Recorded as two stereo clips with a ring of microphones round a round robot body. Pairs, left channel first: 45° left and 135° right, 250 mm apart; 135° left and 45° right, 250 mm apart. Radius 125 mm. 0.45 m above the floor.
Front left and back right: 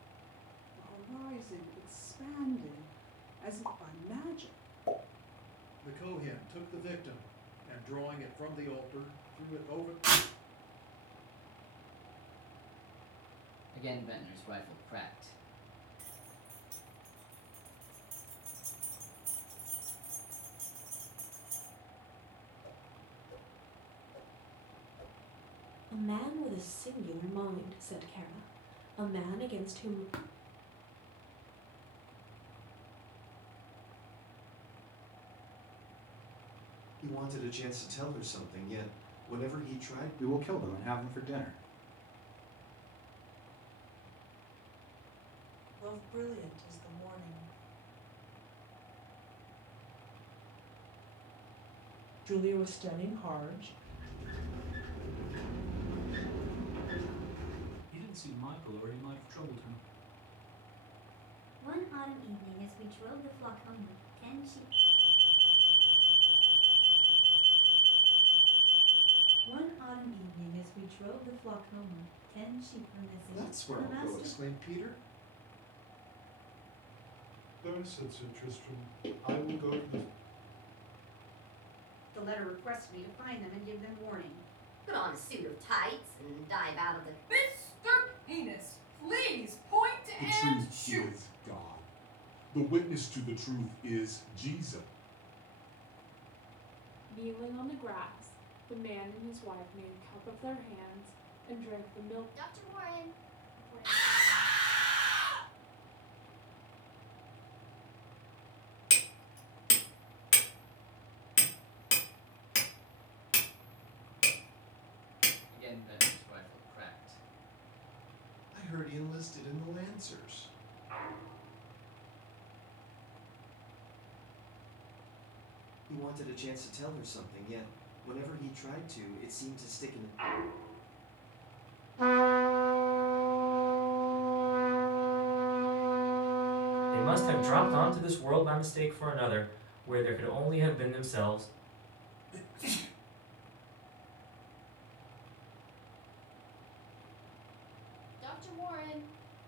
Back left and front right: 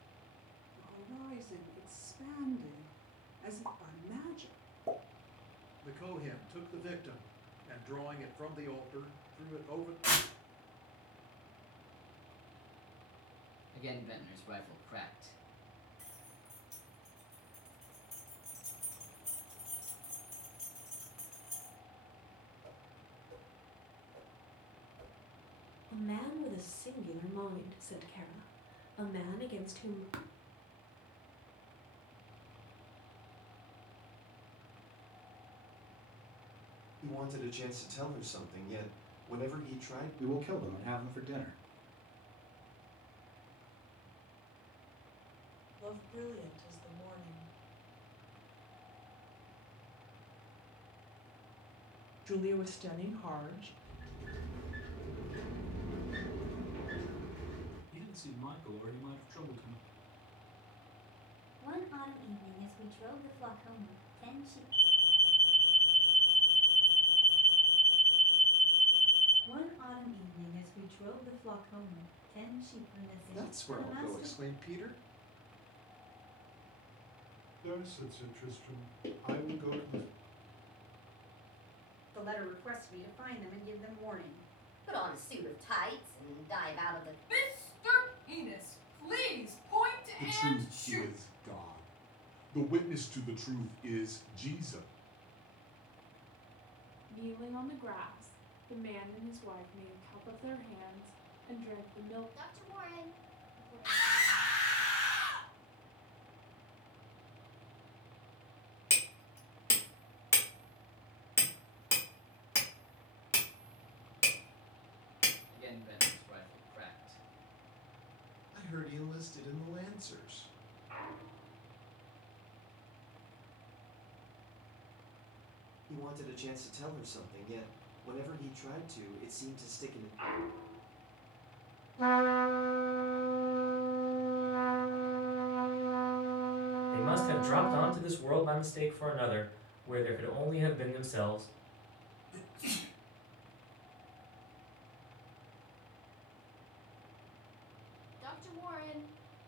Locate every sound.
0.8 s a woman speaking: 55° right, 0.8 m
3.6 s a pop: 35° left, 0.7 m
5.8 s a man speaking: 40° left, 0.8 m
10.0 s tearing paper: 145° right, 1.5 m
13.7 s a man speaking: 115° left, 1.8 m
16.0 s keys jangling: 135° right, 2 m
22.6 s a whoosh: 5° right, 0.8 m
25.9 s a woman speaking: 165° left, 0.9 m
30.1 s tapping: 35° right, 0.6 m
37.0 s a man speaking: 50° left, 1.2 m
40.2 s a man speaking: 20° right, 0.8 m
45.8 s a woman speaking: 140° right, 2.5 m
52.3 s a woman speaking: 140° right, 0.8 m
53.8 s a sliding door: 140° right, 1.7 m
57.9 s a man speaking: 150° right, 2.5 m
61.6 s a woman speaking: 125° right, 1.7 m
64.7 s an alarm: 120° right, 2.5 m
69.5 s a woman speaking: 145° right, 1.1 m
73.3 s a man speaking: 50° left, 0.8 m
77.6 s a man speaking: 105° right, 2.0 m
79.0 s knocking: 80° left, 0.8 m
82.1 s a woman speaking: 30° left, 1.3 m
84.9 s a woman speaking: 145° right, 2 m
87.3 s a shout: 145° left, 1.5 m
90.2 s a man speaking: 55° left, 0.8 m
97.1 s a woman speaking: 30° right, 1.0 m
102.3 s a woman speaking: 130° right, 1.6 m
103.8 s a scream: 155° left, 1.4 m
108.9 s hammering: 60° left, 1.1 m
115.5 s a man speaking: 125° right, 2 m
118.5 s a man speaking: 75° left, 1.0 m
120.9 s a clunk: 105° right, 1.5 m
125.9 s a man speaking: 25° left, 0.8 m
130.2 s a clunk: 120° right, 2 m
132.0 s a trumpet: 155° right, 1.0 m
136.9 s a man speaking: 145° right, 2.5 m
142.3 s a sneeze: 125° left, 1.4 m
148.2 s a woman speaking: 65° left, 0.7 m